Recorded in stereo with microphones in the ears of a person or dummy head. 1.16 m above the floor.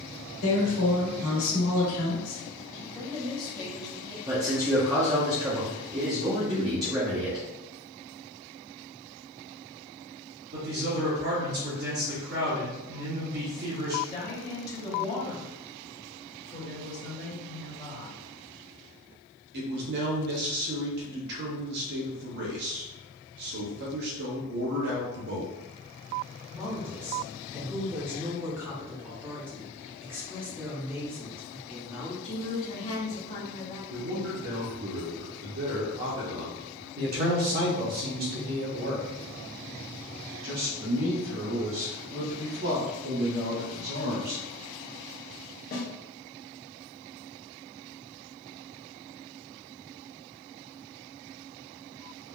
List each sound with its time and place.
0.4 s a woman speaking: 75° left (ahead or behind), 1.2 m
2.9 s a woman speaking: 25° left (ahead or behind), 1.0 m
4.3 s a man speaking: 20° right (ahead or behind), 0.5 m
10.5 s a man speaking: 50° right (ahead or behind), 0.8 m
14.1 s a woman speaking: 20° left (ahead or behind), 1.0 m
19.5 s a man speaking: 60° right (ahead or behind), 1.0 m
26.5 s a woman speaking: 15° right (ahead or behind), 0.8 m
32.2 s a woman speaking: 35° left (ahead or behind), 1.2 m
33.9 s a man speaking: 45° right (ahead or behind), 0.7 m
37.0 s a man speaking: 45° right (ahead or behind), 0.8 m
40.4 s a man speaking: 70° right (ahead or behind), 1.6 m
45.7 s a snare drum: 40° left (ahead or behind), 0.8 m